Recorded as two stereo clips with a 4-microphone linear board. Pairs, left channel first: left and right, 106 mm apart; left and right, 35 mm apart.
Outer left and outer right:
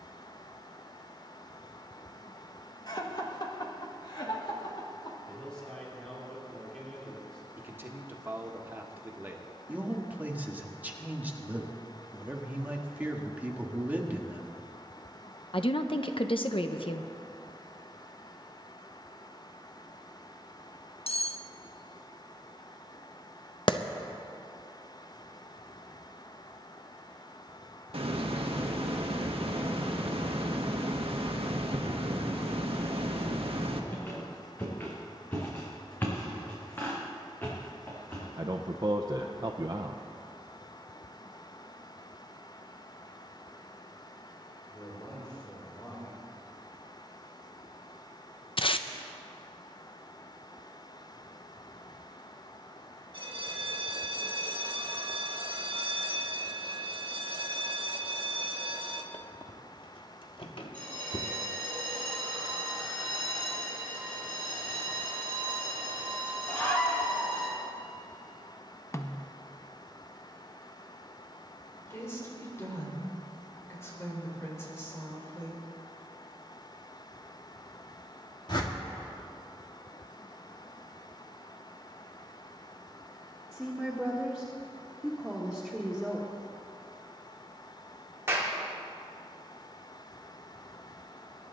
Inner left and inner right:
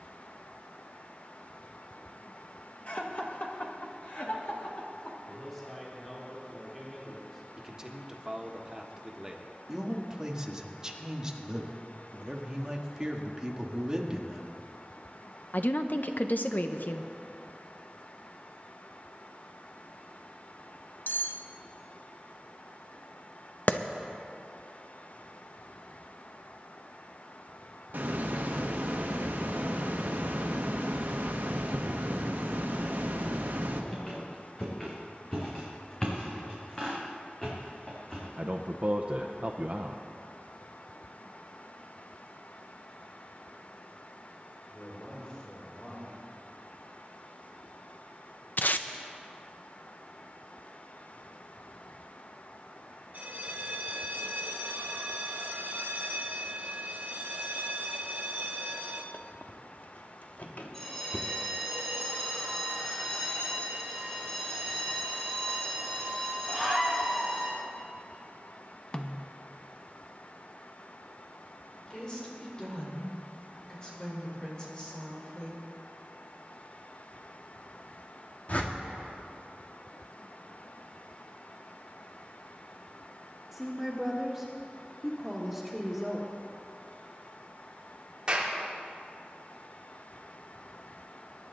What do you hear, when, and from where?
2.9 s laughter: 40° left (ahead or behind), 1.6 m; by 5.2 s 50° left (ahead or behind), 3 m
5.3 s a man speaking: 10° left (ahead or behind), 3 m
7.6 s a man speaking: 20° right (ahead or behind), 1.3 m
9.7 s a man speaking: 15° right (ahead or behind), 1.5 m
15.5 s a woman speaking: 60° left (ahead or behind), 0.8 m
21.1 s cutlery clinking: 75° left (ahead or behind), 0.6 m
23.7 s a clap: 55° left (ahead or behind), 0.7 m
27.9 s a hiss: 65° right (ahead or behind), 1.4 m
33.9 s a squeak: 20° left (ahead or behind), 4.5 m
38.4 s a man speaking: 40° right (ahead or behind), 0.7 m
44.7 s a man speaking: 40° left (ahead or behind), 4.5 m
48.6 s tape being pulled: 60° left (ahead or behind), 0.6 m
53.1 s a bell: 50° right (ahead or behind), 1.1 m
59.1 s a squeak: 60° left (ahead or behind), 1.1 m
60.7 s a bell: 15° left (ahead or behind), 5 m
66.5 s a scream: 20° left (ahead or behind), 3 m
68.9 s a snare drum: 30° left (ahead or behind), 0.7 m
71.9 s a woman speaking: 25° left (ahead or behind), 4 m
78.5 s a whoosh: 50° left (ahead or behind), 1.8 m
83.5 s a woman speaking: centre (ahead or behind), 1.6 m
88.3 s a clap: 25° right (ahead or behind), 2.5 m